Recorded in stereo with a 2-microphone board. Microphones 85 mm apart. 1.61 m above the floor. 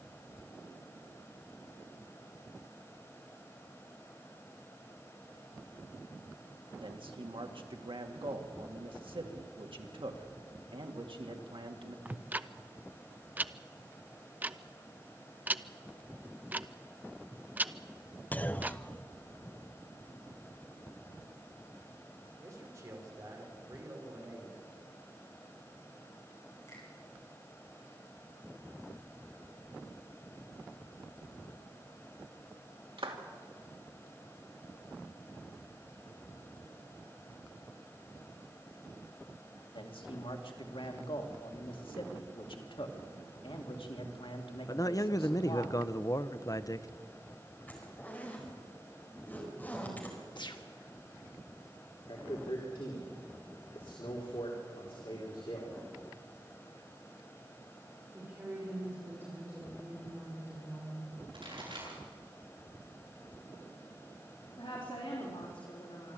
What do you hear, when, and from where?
6.8 s a man speaking: 80° right, 2.5 m
12.1 s ticking: 20° right (ahead or behind), 0.6 m
18.3 s a clunk: 20° left (ahead or behind), 0.6 m
22.4 s a man speaking: 40° right (ahead or behind), 5 m
26.7 s a finger snap: 35° left (ahead or behind), 7.5 m
33.0 s a clap: 80° right, 2.5 m
39.7 s a man speaking: 80° left, 2.5 m
44.7 s a man speaking: 40° left (ahead or behind), 0.7 m
47.7 s a zipper: 20° left (ahead or behind), 4 m
50.4 s a gunshot: 60° left (ahead or behind), 1.5 m
52.1 s a man speaking: 70° left (ahead or behind), 3.5 m
58.1 s a woman speaking: 25° right (ahead or behind), 6 m
61.3 s a pop: 75° right (ahead or behind), 9.5 m
64.6 s a woman speaking: 85° left, 4.5 m